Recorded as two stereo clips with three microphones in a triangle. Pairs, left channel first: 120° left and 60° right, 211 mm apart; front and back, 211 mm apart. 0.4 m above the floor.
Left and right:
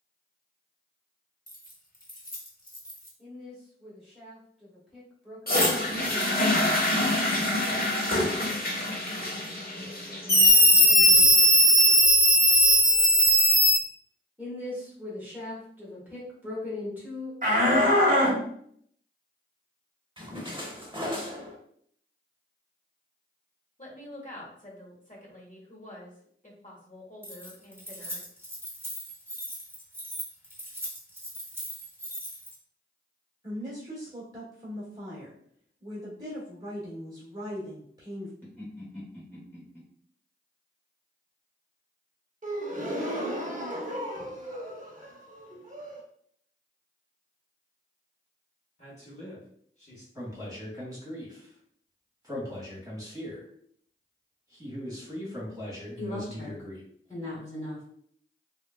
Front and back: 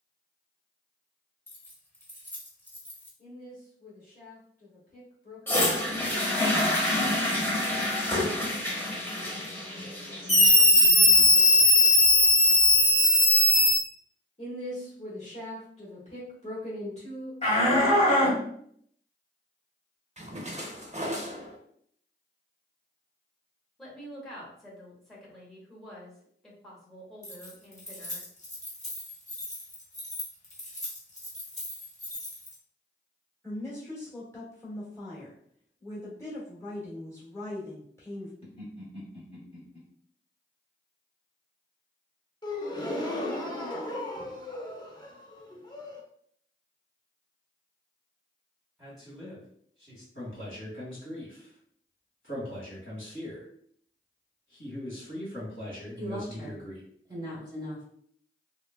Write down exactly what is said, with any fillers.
In this, where the shaft of a pick broke In this, where the shaft of a pick broken in two Let me look out, said the second lady, who was, if possible, older and thinner. Her mistress looked up from the fire, where the bit of writing was writhing painfully. Had to live, she said. From pleasure comes grief. From pleasure comes fear. He who is free from pleasure he knows neither grief. And that was enough.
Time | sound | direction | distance
1.5 | keys jangling | 80° left | 0.8 m
3.2 | a woman speaking | 30° left | 1.7 m
5.5 | a toilet flushing | 80° left | 0.7 m
10.3 | a scream | straight behind | 1.0 m
14.4 | a woman speaking | 15° left | 1.3 m
17.4 | a shout | 40° right | 1.2 m
20.2 | a splash | 120° right | 0.5 m
23.8 | a woman speaking | 90° left | 1.1 m
27.2 | keys jangling | 10° left | 0.9 m
33.4 | a woman speaking | 50° right | 1.2 m
38.4 | laughter | 45° left | 1.6 m
42.4 | a gasp | 60° right | 0.6 m
48.8 | a man speaking | 90° left | 0.9 m
50.1 | a man speaking | 10° left | 1.8 m
56.0 | a woman speaking | 130° left | 1.5 m